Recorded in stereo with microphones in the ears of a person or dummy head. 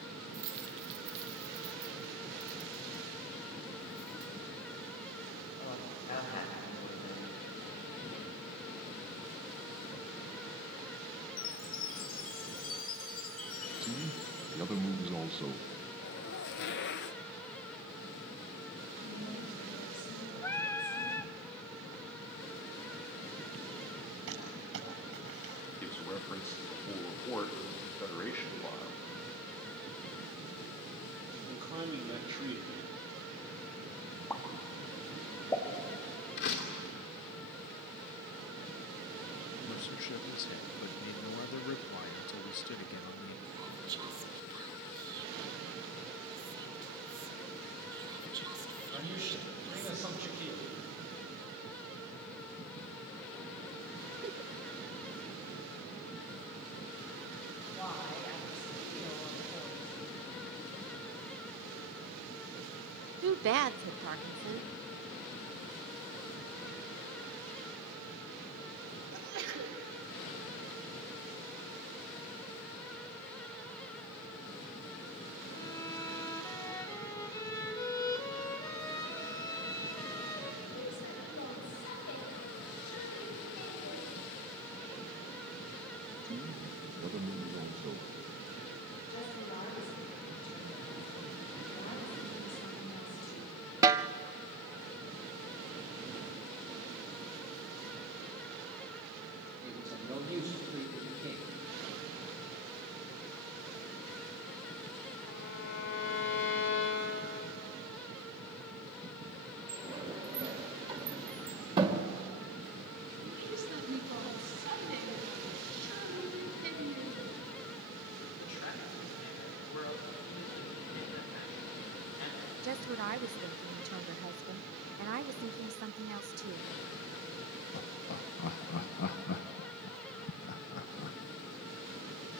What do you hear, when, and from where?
0.3 s keys jangling: 40° right (ahead or behind), 0.8 m; by 4.3 s 85° right, 5 m
5.6 s a man speaking: 45° left (ahead or behind), 6 m
11.4 s a chime: 45° left (ahead or behind), 0.7 m
13.8 s a man speaking: 5° right (ahead or behind), 1.1 m
16.0 s a zipper: 60° left (ahead or behind), 1.0 m
19.0 s a woman speaking: 85° left, 10 m
20.4 s singing: 10° left (ahead or behind), 0.6 m
24.3 s crumpling: 75° right (ahead or behind), 8 m
25.8 s a man speaking: 10° left (ahead or behind), 2.5 m
31.3 s a man speaking: 25° right (ahead or behind), 3 m
34.3 s a pop: 10° left (ahead or behind), 2.5 m
36.4 s a door slam: 60° left (ahead or behind), 3 m
39.7 s a man speaking: 65° left (ahead or behind), 0.5 m
43.5 s whispering: 25° right (ahead or behind), 0.9 m
48.9 s a man speaking: 20° right (ahead or behind), 7.5 m
54.2 s a giggle: 30° right (ahead or behind), 1.0 m
57.8 s a woman speaking: 5° left (ahead or behind), 6.5 m
63.2 s a woman speaking: 70° right (ahead or behind), 0.6 m
69.1 s a sneeze: 65° right (ahead or behind), 3.5 m
75.5 s a violin: 15° left (ahead or behind), 2 m
80.6 s a woman speaking: 80° left, 6.5 m
86.2 s a man speaking: 45° right (ahead or behind), 1.7 m
89.1 s a woman speaking: 40° left (ahead or behind), 6 m
93.8 s a snare drum: 15° right (ahead or behind), 0.7 m
99.6 s a man speaking: 20° right (ahead or behind), 4 m
105.2 s a violin: 70° left (ahead or behind), 3.5 m
109.7 s a sliding door: 20° right (ahead or behind), 1.7 m
113.2 s a woman speaking: 55° right (ahead or behind), 3.5 m
118.4 s a man speaking: 80° left, 4.5 m
122.6 s a woman speaking: 60° right (ahead or behind), 1.0 m
127.7 s laughter: 55° left (ahead or behind), 1.2 m